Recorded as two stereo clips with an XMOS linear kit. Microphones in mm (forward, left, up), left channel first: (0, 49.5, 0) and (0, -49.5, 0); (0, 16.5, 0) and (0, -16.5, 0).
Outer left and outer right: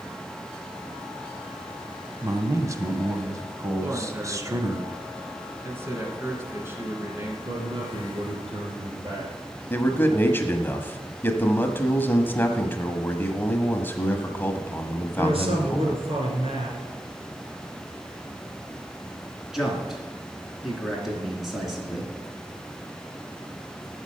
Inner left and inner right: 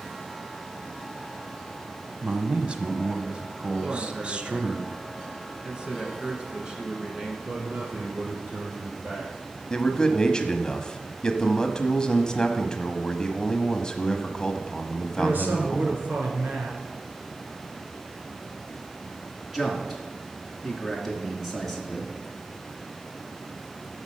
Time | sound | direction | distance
2.2 | a man speaking | 30° right (ahead or behind) | 1.1 m
3.8 | a man speaking | 25° right (ahead or behind) | 2 m
7.4 | a man speaking | 40° right (ahead or behind) | 4 m
9.7 | a man speaking | 20° left (ahead or behind) | 1.1 m
15.2 | a man speaking | 65° right (ahead or behind) | 3 m
19.5 | a man speaking | 5° right (ahead or behind) | 3 m